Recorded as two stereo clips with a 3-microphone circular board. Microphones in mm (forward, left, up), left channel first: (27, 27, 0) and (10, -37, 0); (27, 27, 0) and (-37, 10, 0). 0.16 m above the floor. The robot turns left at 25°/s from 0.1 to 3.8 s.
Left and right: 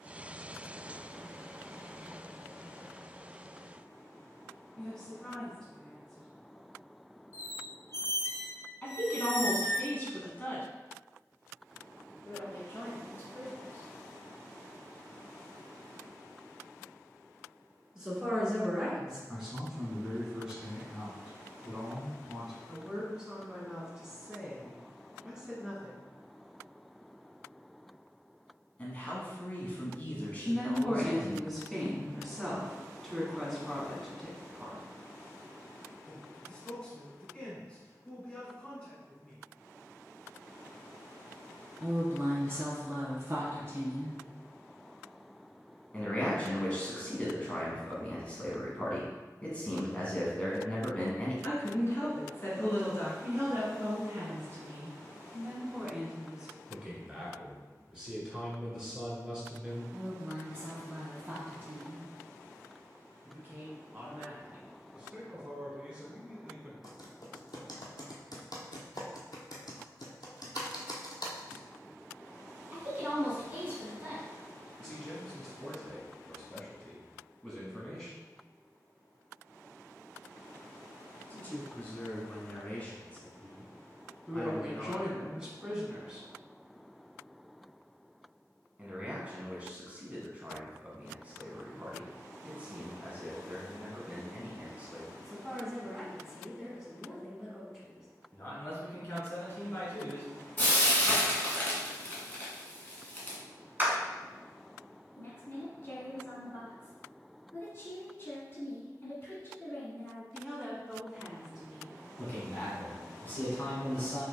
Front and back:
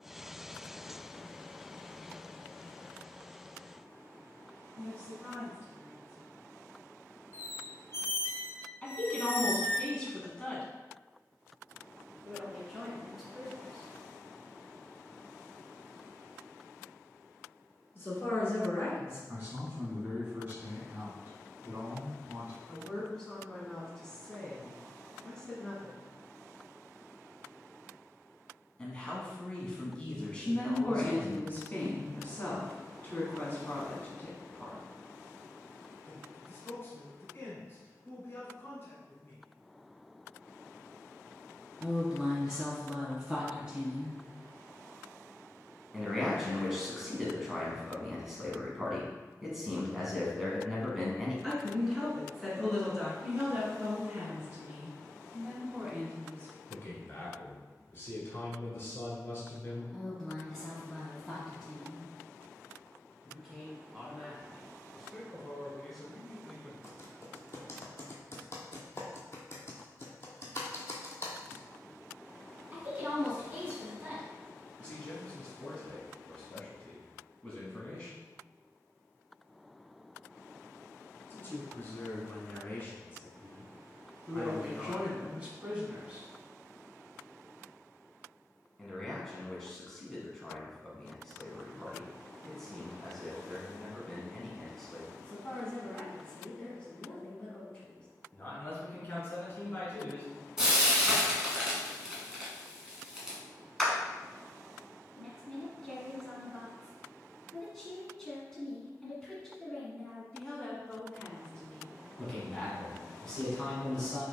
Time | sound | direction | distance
4.8 | a woman speaking | 150° left | 1.2 m
7.3 | a squeak | 50° left | 0.6 m
8.8 | a woman speaking | 70° left | 1.3 m
12.2 | a woman speaking | 105° left | 1.6 m
17.9 | a woman speaking | 25° right | 1.7 m
19.3 | a man speaking | straight behind | 1.3 m
22.7 | a woman speaking | 40° right | 1.2 m
28.8 | a man speaking | 65° left | 1.0 m
30.4 | a woman speaking | 10° right | 1.2 m
36.1 | a man speaking | 10° left | 1.6 m
41.8 | a woman speaking | 95° right | 1.3 m
45.9 | a man speaking | 115° left | 1.1 m
51.4 | a woman speaking | 110° left | 1.6 m
53.2 | a woman speaking | 130° right | 1.7 m
55.3 | a woman speaking | 175° right | 1.1 m
56.7 | a man speaking | 30° right | 1.8 m
59.9 | a woman speaking | 70° right | 1.1 m
63.2 | a man speaking | 75° right | 1.6 m
64.9 | a man speaking | 70° right | 1.2 m
66.8 | typing on a keyboard | 60° left | 0.9 m
72.7 | a woman speaking | 140° right | 1.5 m
74.8 | a man speaking | 10° left | 1.1 m
81.3 | a man speaking | 35° left | 1.2 m
84.3 | a woman speaking | 155° right | 1.0 m
88.8 | a man speaking | 65° right | 1.1 m
95.2 | a woman speaking | 30° right | 1.0 m
98.3 | a man speaking | 50° left | 1.9 m
100.6 | frying | 120° left | 1.2 m
103.8 | a clap | 70° right | 1.0 m
105.2 | a woman speaking | 95° left | 1.3 m
110.3 | a woman speaking | 35° right | 1.4 m
112.2 | a man speaking | 85° left | 1.8 m